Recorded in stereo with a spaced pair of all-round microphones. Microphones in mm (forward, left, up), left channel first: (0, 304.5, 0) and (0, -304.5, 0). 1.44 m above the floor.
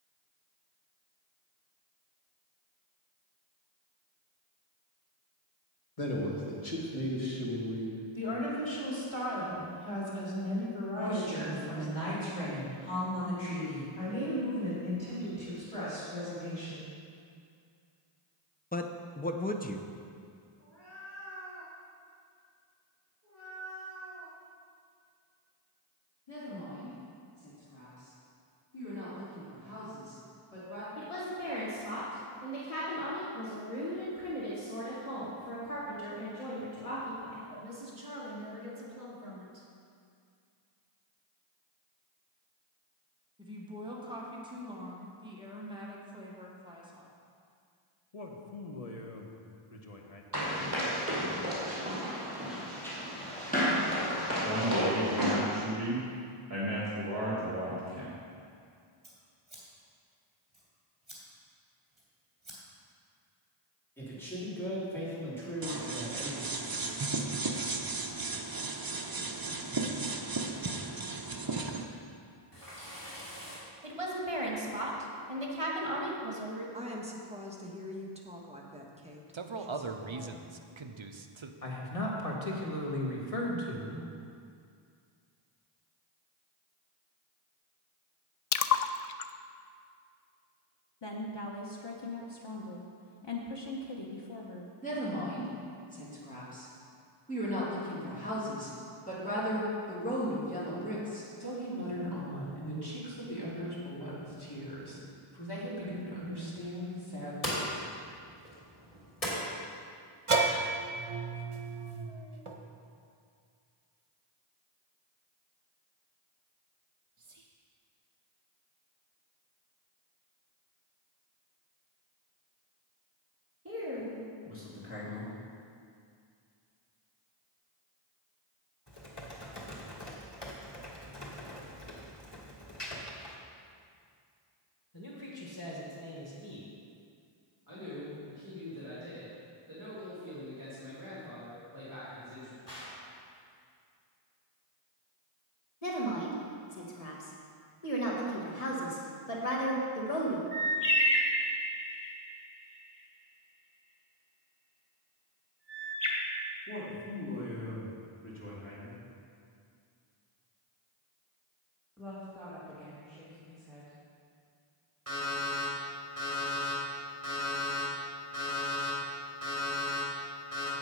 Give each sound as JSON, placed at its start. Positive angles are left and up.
{"t": 6.0, "sound": "a man speaking", "side_deg": 85, "distance_m": 1.7}
{"t": 8.2, "sound": "a woman speaking", "side_deg": 50, "distance_m": 2.5}
{"t": 10.9, "sound": "a woman speaking", "side_deg": 65, "distance_m": 3.5}
{"t": 14.0, "sound": "a woman speaking", "side_deg": 80, "distance_m": 4.0}
{"t": 18.7, "sound": "a man speaking", "side_deg": 15, "distance_m": 0.6}
{"t": 20.6, "sound": "a cat meowing", "side_deg": 25, "distance_m": 3.5}
{"t": 26.3, "sound": "a woman speaking", "side_deg": 80, "distance_m": 3.0}
{"t": 30.9, "sound": "a woman speaking", "side_deg": 70, "distance_m": 1.5}
{"t": 37.5, "sound": "a woman speaking", "side_deg": -60, "distance_m": 2.5}
{"t": 43.4, "sound": "a woman speaking", "side_deg": -10, "distance_m": 1.3}
{"t": 48.1, "sound": "a man speaking", "side_deg": 75, "distance_m": 1.1}
{"t": 50.3, "sound": "running footsteps", "side_deg": -30, "distance_m": 3.0}
{"t": 54.4, "sound": "a man speaking", "side_deg": -25, "distance_m": 1.7}
{"t": 59.0, "sound": "scissors", "side_deg": -45, "distance_m": 2.5}
{"t": 64.0, "sound": "a man speaking", "side_deg": 5, "distance_m": 3.0}
{"t": 65.6, "sound": "scissors", "side_deg": -40, "distance_m": 0.6}
{"t": 72.5, "sound": "a running tap", "side_deg": 35, "distance_m": 3.0}
{"t": 73.8, "sound": "a woman speaking", "side_deg": -60, "distance_m": 1.7}
{"t": 76.7, "sound": "a woman speaking", "side_deg": -10, "distance_m": 1.2}
{"t": 79.3, "sound": "a man speaking", "side_deg": -50, "distance_m": 0.7}
{"t": 81.6, "sound": "a man speaking", "side_deg": 70, "distance_m": 1.6}
{"t": 88.5, "sound": "a splash", "side_deg": 75, "distance_m": 0.5}
{"t": 91.0, "sound": "a woman speaking", "side_deg": 45, "distance_m": 0.9}
{"t": 94.8, "sound": "a woman speaking", "side_deg": 15, "distance_m": 2.5}
{"t": 101.4, "sound": "a woman speaking", "side_deg": 40, "distance_m": 3.0}
{"t": 107.4, "sound": "hammering", "side_deg": 75, "distance_m": 3.0}
{"t": 110.3, "sound": "a bell", "side_deg": -55, "distance_m": 0.9}
{"t": 117.2, "sound": "whispering", "side_deg": -60, "distance_m": 0.5}
{"t": 123.7, "sound": "a man speaking", "side_deg": -20, "distance_m": 3.0}
{"t": 128.9, "sound": "typing on a keyboard", "side_deg": 40, "distance_m": 1.7}
{"t": 134.9, "sound": "a man speaking", "side_deg": 40, "distance_m": 1.6}
{"t": 137.7, "sound": "a man speaking", "side_deg": -30, "distance_m": 3.0}
{"t": 142.7, "sound": "a gunshot", "side_deg": 45, "distance_m": 1.6}
{"t": 145.8, "sound": "a woman speaking", "side_deg": 80, "distance_m": 1.6}
{"t": 150.5, "sound": "a bird", "side_deg": 45, "distance_m": 2.5}
{"t": 156.7, "sound": "a man speaking", "side_deg": 20, "distance_m": 2.5}
{"t": 162.0, "sound": "a woman speaking", "side_deg": 0, "distance_m": 2.5}
{"t": 165.1, "sound": "an alarm clock", "side_deg": -25, "distance_m": 3.0}